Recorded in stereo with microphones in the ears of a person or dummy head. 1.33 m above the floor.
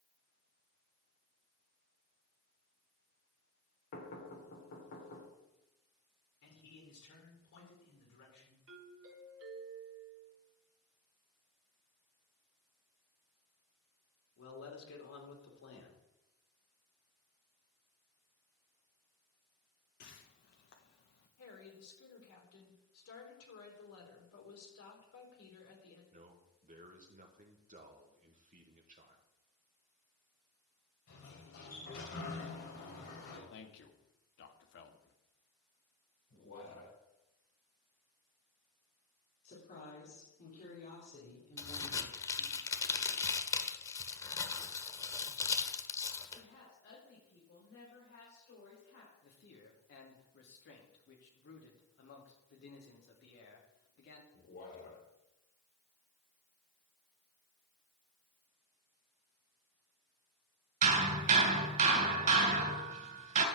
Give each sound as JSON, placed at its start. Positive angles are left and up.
{"t": 3.9, "sound": "knocking", "side_deg": 55, "distance_m": 3.5}
{"t": 6.4, "sound": "a man speaking", "side_deg": 65, "distance_m": 4.5}
{"t": 8.7, "sound": "a doorbell", "side_deg": -60, "distance_m": 1.5}
{"t": 14.4, "sound": "a man speaking", "side_deg": 80, "distance_m": 2.5}
{"t": 20.0, "sound": "a whoosh", "side_deg": 55, "distance_m": 1.6}
{"t": 21.4, "sound": "a woman speaking", "side_deg": 75, "distance_m": 3.5}
{"t": 26.1, "sound": "a man speaking", "side_deg": -40, "distance_m": 1.3}
{"t": 31.1, "sound": "a sliding door", "side_deg": 60, "distance_m": 4.0}
{"t": 33.5, "sound": "a man speaking", "side_deg": 65, "distance_m": 1.7}
{"t": 36.3, "sound": "a man speaking", "side_deg": 80, "distance_m": 7.0}
{"t": 39.4, "sound": "a woman speaking", "side_deg": 45, "distance_m": 3.0}
{"t": 41.6, "sound": "a crack", "side_deg": 15, "distance_m": 1.4}
{"t": 46.3, "sound": "a woman speaking", "side_deg": 55, "distance_m": 4.5}
{"t": 49.2, "sound": "a man speaking", "side_deg": 55, "distance_m": 2.5}
{"t": 54.3, "sound": "a man speaking", "side_deg": 45, "distance_m": 4.5}
{"t": 60.8, "sound": "hammering", "side_deg": -40, "distance_m": 3.0}